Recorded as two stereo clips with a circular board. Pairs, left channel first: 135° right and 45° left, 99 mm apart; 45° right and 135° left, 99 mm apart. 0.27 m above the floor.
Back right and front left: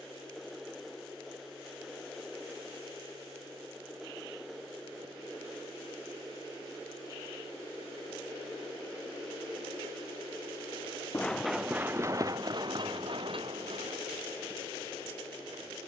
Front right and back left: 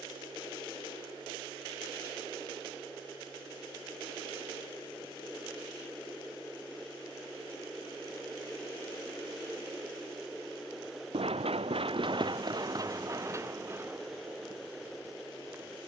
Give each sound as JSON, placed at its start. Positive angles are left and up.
{"t": 11.1, "sound": "running footsteps", "azimuth_deg": 150}